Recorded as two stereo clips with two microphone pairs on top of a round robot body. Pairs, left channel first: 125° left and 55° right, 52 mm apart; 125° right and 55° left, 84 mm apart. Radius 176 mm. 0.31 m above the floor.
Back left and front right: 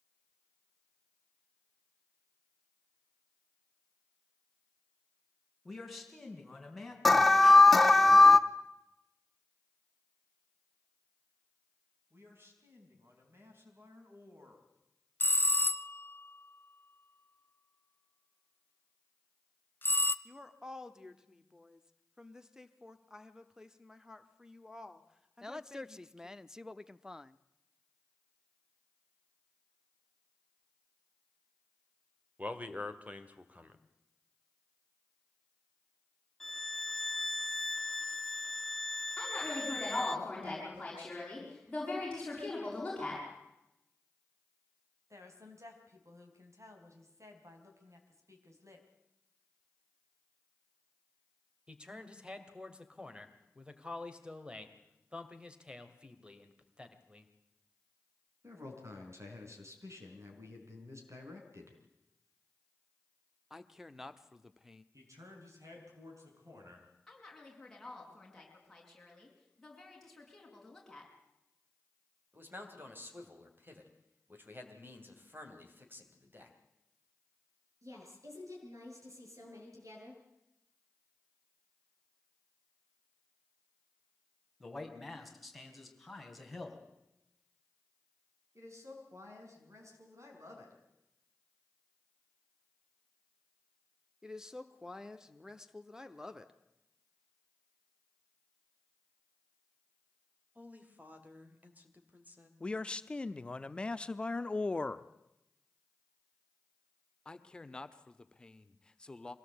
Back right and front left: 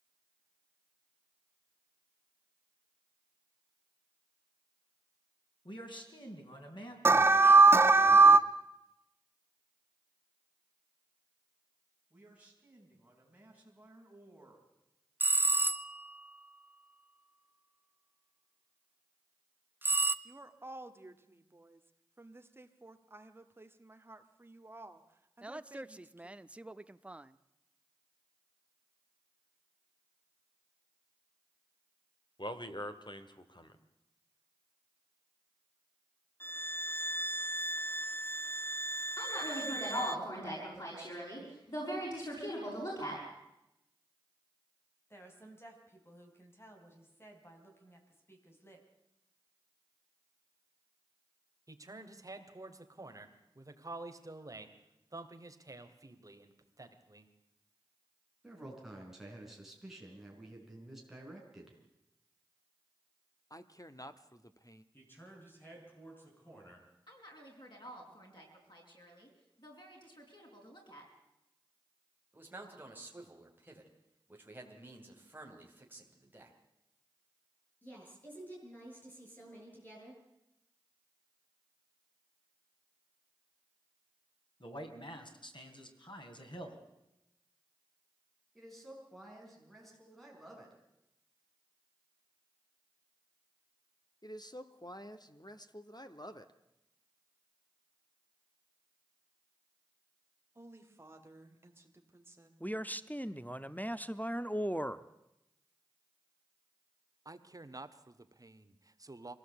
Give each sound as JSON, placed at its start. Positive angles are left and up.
{"t": 5.7, "sound": "a man speaking", "azimuth_deg": -145, "distance_m": 4.0}
{"t": 7.0, "sound": "an alarm", "azimuth_deg": 40, "distance_m": 1.2}
{"t": 12.1, "sound": "a man speaking", "azimuth_deg": -15, "distance_m": 5.0}
{"t": 15.2, "sound": "a bell", "azimuth_deg": 100, "distance_m": 0.9}
{"t": 20.2, "sound": "a woman speaking", "azimuth_deg": 15, "distance_m": 1.7}
{"t": 25.4, "sound": "a man speaking", "azimuth_deg": 10, "distance_m": 0.9}
{"t": 32.4, "sound": "a man speaking", "azimuth_deg": -115, "distance_m": 1.9}
{"t": 36.4, "sound": "a violin", "azimuth_deg": -160, "distance_m": 0.7}
{"t": 39.2, "sound": "a woman speaking", "azimuth_deg": -155, "distance_m": 6.0}
{"t": 45.1, "sound": "a woman speaking", "azimuth_deg": -65, "distance_m": 3.5}
{"t": 51.7, "sound": "a man speaking", "azimuth_deg": 15, "distance_m": 2.5}
{"t": 58.4, "sound": "a man speaking", "azimuth_deg": -30, "distance_m": 4.5}
{"t": 63.5, "sound": "a man speaking", "azimuth_deg": -135, "distance_m": 1.3}
{"t": 64.9, "sound": "a man speaking", "azimuth_deg": -60, "distance_m": 7.0}
{"t": 67.1, "sound": "a woman speaking", "azimuth_deg": -150, "distance_m": 5.5}
{"t": 72.3, "sound": "a man speaking", "azimuth_deg": -10, "distance_m": 3.0}
{"t": 77.8, "sound": "a woman speaking", "azimuth_deg": -55, "distance_m": 7.0}
{"t": 84.6, "sound": "a man speaking", "azimuth_deg": -145, "distance_m": 3.5}
{"t": 88.5, "sound": "a man speaking", "azimuth_deg": -35, "distance_m": 5.5}
{"t": 94.2, "sound": "a man speaking", "azimuth_deg": -130, "distance_m": 1.2}
{"t": 100.5, "sound": "a woman speaking", "azimuth_deg": 0, "distance_m": 3.0}
{"t": 102.6, "sound": "a man speaking", "azimuth_deg": 175, "distance_m": 1.0}
{"t": 107.2, "sound": "a man speaking", "azimuth_deg": 55, "distance_m": 1.4}